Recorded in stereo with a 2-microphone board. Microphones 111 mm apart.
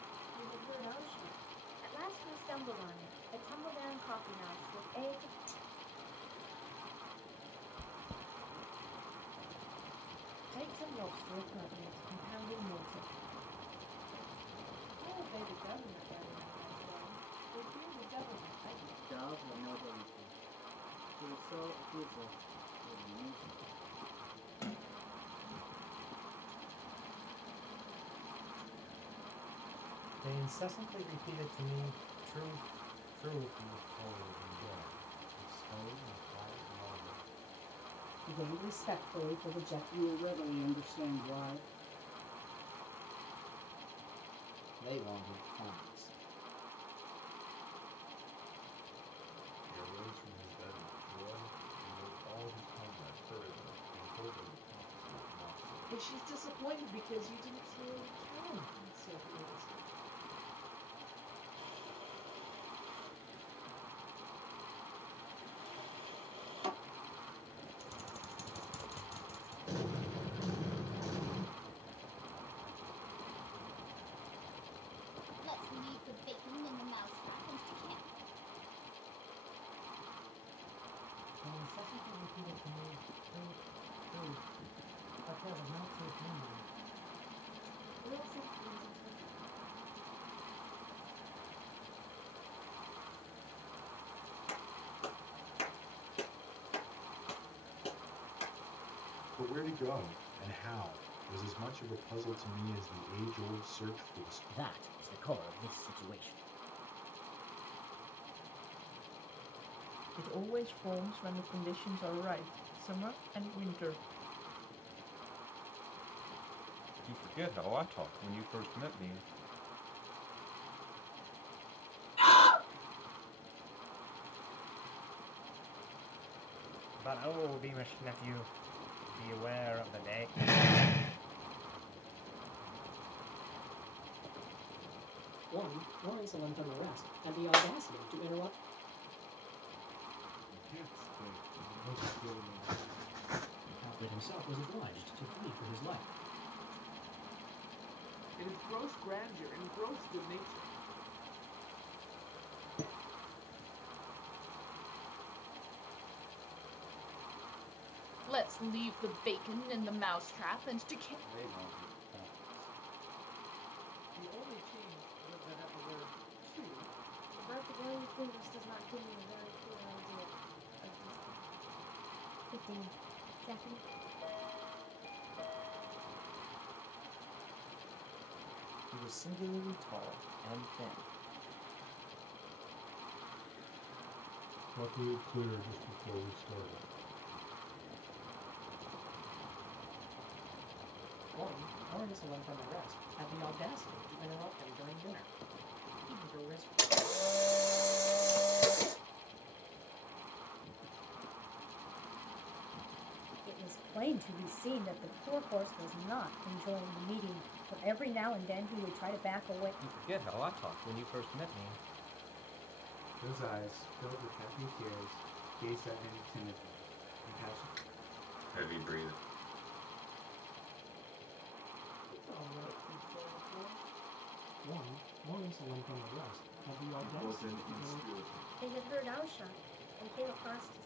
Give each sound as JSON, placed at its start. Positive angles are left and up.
{"t": 0.3, "sound": "a woman speaking", "side_deg": 45, "distance_m": 2.5}
{"t": 1.8, "sound": "a woman speaking", "side_deg": 15, "distance_m": 1.5}
{"t": 5.5, "sound": "scissors", "side_deg": 20, "distance_m": 1.8}
{"t": 7.8, "sound": "chewing", "side_deg": -40, "distance_m": 1.0}
{"t": 10.5, "sound": "a woman speaking", "side_deg": -15, "distance_m": 1.2}
{"t": 15.0, "sound": "a woman speaking", "side_deg": -45, "distance_m": 1.5}
{"t": 19.0, "sound": "a man speaking", "side_deg": -10, "distance_m": 3.0}
{"t": 24.6, "sound": "a sliding door", "side_deg": 30, "distance_m": 0.7}
{"t": 30.2, "sound": "a man speaking", "side_deg": -30, "distance_m": 1.7}
{"t": 33.6, "sound": "a man speaking", "side_deg": -35, "distance_m": 1.9}
{"t": 38.3, "sound": "a woman speaking", "side_deg": 30, "distance_m": 1.8}
{"t": 39.9, "sound": "a man speaking", "side_deg": 70, "distance_m": 3.5}
{"t": 44.8, "sound": "a man speaking", "side_deg": 60, "distance_m": 1.9}
{"t": 49.7, "sound": "a man speaking", "side_deg": 25, "distance_m": 4.5}
{"t": 55.9, "sound": "a woman speaking", "side_deg": 5, "distance_m": 4.0}
{"t": 61.6, "sound": "a drawer", "side_deg": -55, "distance_m": 1.3}
{"t": 67.8, "sound": "typing on a keyboard", "side_deg": 65, "distance_m": 2.5}
{"t": 69.7, "sound": "an explosion", "side_deg": -30, "distance_m": 3.0}
{"t": 75.4, "sound": "a woman speaking", "side_deg": 50, "distance_m": 1.8}
{"t": 81.4, "sound": "a man speaking", "side_deg": -40, "distance_m": 1.4}
{"t": 88.0, "sound": "a woman speaking", "side_deg": -15, "distance_m": 3.0}
{"t": 94.5, "sound": "a clap", "side_deg": 70, "distance_m": 2.5}
{"t": 99.4, "sound": "a man speaking", "side_deg": 0, "distance_m": 1.9}
{"t": 104.5, "sound": "a man speaking", "side_deg": 15, "distance_m": 1.0}
{"t": 110.2, "sound": "a woman speaking", "side_deg": 10, "distance_m": 1.2}
{"t": 117.1, "sound": "a man speaking", "side_deg": -5, "distance_m": 1.2}
{"t": 122.2, "sound": "a scream", "side_deg": 70, "distance_m": 3.5}
{"t": 127.0, "sound": "a man speaking", "side_deg": 15, "distance_m": 1.1}
{"t": 130.4, "sound": "a door slam", "side_deg": 25, "distance_m": 0.7}
{"t": 135.5, "sound": "a man speaking", "side_deg": 75, "distance_m": 3.5}
{"t": 137.5, "sound": "breaking glass", "side_deg": 10, "distance_m": 3.0}
{"t": 140.5, "sound": "a man speaking", "side_deg": 20, "distance_m": 2.5}
{"t": 142.0, "sound": "footsteps", "side_deg": -45, "distance_m": 3.0}
{"t": 143.8, "sound": "a man speaking", "side_deg": 55, "distance_m": 2.5}
{"t": 148.4, "sound": "a woman speaking", "side_deg": 25, "distance_m": 1.7}
{"t": 152.8, "sound": "dishes clattering", "side_deg": 65, "distance_m": 2.0}
{"t": 158.3, "sound": "a woman speaking", "side_deg": 10, "distance_m": 0.9}
{"t": 161.3, "sound": "a man speaking", "side_deg": -20, "distance_m": 3.0}
{"t": 164.2, "sound": "a woman speaking", "side_deg": -15, "distance_m": 3.5}
{"t": 167.3, "sound": "a woman speaking", "side_deg": 35, "distance_m": 1.7}
{"t": 172.5, "sound": "a woman speaking", "side_deg": -20, "distance_m": 1.2}
{"t": 173.9, "sound": "a chime", "side_deg": 75, "distance_m": 1.1}
{"t": 178.9, "sound": "a man speaking", "side_deg": 0, "distance_m": 1.5}
{"t": 184.8, "sound": "a man speaking", "side_deg": 60, "distance_m": 3.0}
{"t": 191.3, "sound": "a man speaking", "side_deg": -5, "distance_m": 2.5}
{"t": 196.8, "sound": "a camera shutter", "side_deg": 30, "distance_m": 4.5}
{"t": 203.5, "sound": "a woman speaking", "side_deg": 20, "distance_m": 1.2}
{"t": 209.8, "sound": "a man speaking", "side_deg": 10, "distance_m": 0.9}
{"t": 213.2, "sound": "a man speaking", "side_deg": 20, "distance_m": 3.5}
{"t": 217.8, "sound": "breathing", "side_deg": 30, "distance_m": 4.5}
{"t": 222.1, "sound": "a woman speaking", "side_deg": 40, "distance_m": 2.5}
{"t": 224.6, "sound": "a man speaking", "side_deg": 45, "distance_m": 2.5}
{"t": 227.0, "sound": "a man speaking", "side_deg": -10, "distance_m": 3.0}
{"t": 228.6, "sound": "a woman speaking", "side_deg": -5, "distance_m": 1.3}